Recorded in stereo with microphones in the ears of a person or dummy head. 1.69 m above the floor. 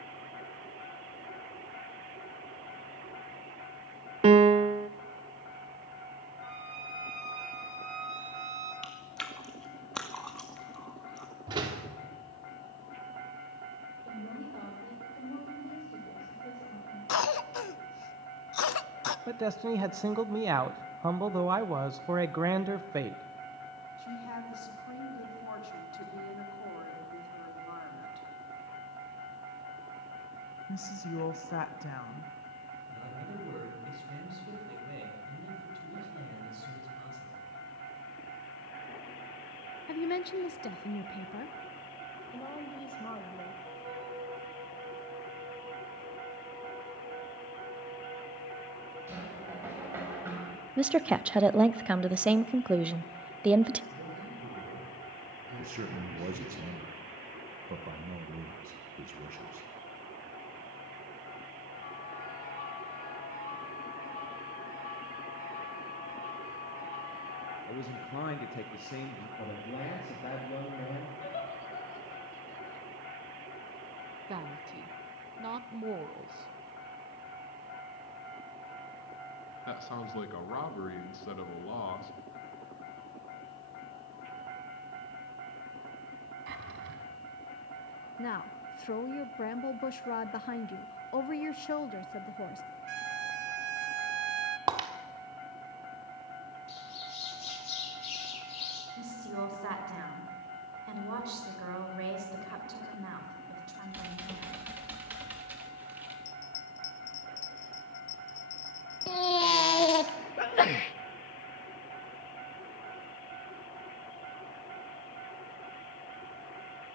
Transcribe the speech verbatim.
But destiny had singled me out, humble though I was, for a grander fate. She had the supreme good fortune to be in accord with her environment. Missus Yule sat down. Without another word, they swam swiftly away, inland to reach land as soon as possible. Have you mentioned this death in your paper? No, indeed, mildly. Mister Ketch had at length come to the same conclusion. The invitation. It certainly was its aim, but by no means its wishes. I was inclined to take the same view, but a glance at that young man. Vanity, not morals. That sounds like a robbery instead of a loss. Now, throw your bramble bush rod behind you, over your shoulder, said the horse. Missus Yule sat down and watched the girl raise the cup to her mouth with trembling hand.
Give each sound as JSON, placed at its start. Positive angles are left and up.
{"t": 4.2, "sound": "a piano", "side_deg": -30, "distance_m": 0.6}
{"t": 6.4, "sound": "a violin", "side_deg": -25, "distance_m": 6.5}
{"t": 8.8, "sound": "chewing", "side_deg": 5, "distance_m": 2.0}
{"t": 11.5, "sound": "a door slam", "side_deg": -25, "distance_m": 3.5}
{"t": 14.1, "sound": "a woman speaking", "side_deg": 25, "distance_m": 6.5}
{"t": 17.1, "sound": "a cough", "side_deg": 80, "distance_m": 0.9}
{"t": 19.3, "sound": "a man speaking", "side_deg": -20, "distance_m": 0.9}
{"t": 24.0, "sound": "a woman speaking", "side_deg": 80, "distance_m": 4.0}
{"t": 30.7, "sound": "a woman speaking", "side_deg": 55, "distance_m": 1.2}
{"t": 32.9, "sound": "a man speaking", "side_deg": -55, "distance_m": 8.0}
{"t": 39.9, "sound": "a woman speaking", "side_deg": 45, "distance_m": 1.0}
{"t": 42.3, "sound": "a woman speaking", "side_deg": 20, "distance_m": 2.0}
{"t": 43.6, "sound": "a flute", "side_deg": -25, "distance_m": 3.5}
{"t": 49.1, "sound": "knocking", "side_deg": -15, "distance_m": 7.5}
{"t": 50.8, "sound": "a woman speaking", "side_deg": -10, "distance_m": 0.6}
{"t": 53.9, "sound": "a man speaking", "side_deg": -85, "distance_m": 6.5}
{"t": 55.6, "sound": "a man speaking", "side_deg": -35, "distance_m": 1.7}
{"t": 61.8, "sound": "a bell", "side_deg": 40, "distance_m": 9.5}
{"t": 67.7, "sound": "a man speaking", "side_deg": 45, "distance_m": 1.2}
{"t": 69.4, "sound": "a man speaking", "side_deg": 35, "distance_m": 3.5}
{"t": 71.2, "sound": "laughter", "side_deg": 40, "distance_m": 5.5}
{"t": 74.3, "sound": "a woman speaking", "side_deg": -30, "distance_m": 0.8}
{"t": 79.7, "sound": "a man speaking", "side_deg": 70, "distance_m": 2.0}
{"t": 86.5, "sound": "a drawer", "side_deg": -60, "distance_m": 3.0}
{"t": 88.2, "sound": "a woman speaking", "side_deg": 45, "distance_m": 0.7}
{"t": 92.9, "sound": "a violin", "side_deg": -50, "distance_m": 1.3}
{"t": 94.7, "sound": "breaking glass", "side_deg": -20, "distance_m": 1.6}
{"t": 96.7, "sound": "a bird", "side_deg": 30, "distance_m": 5.5}
{"t": 99.0, "sound": "a woman speaking", "side_deg": -75, "distance_m": 6.5}
{"t": 103.9, "sound": "typing on a keyboard", "side_deg": -10, "distance_m": 3.5}
{"t": 106.2, "sound": "a bell", "side_deg": 50, "distance_m": 0.8}
{"t": 109.1, "sound": "a baby crying", "side_deg": 30, "distance_m": 1.4}
{"t": 110.4, "sound": "a sneeze", "side_deg": 40, "distance_m": 0.6}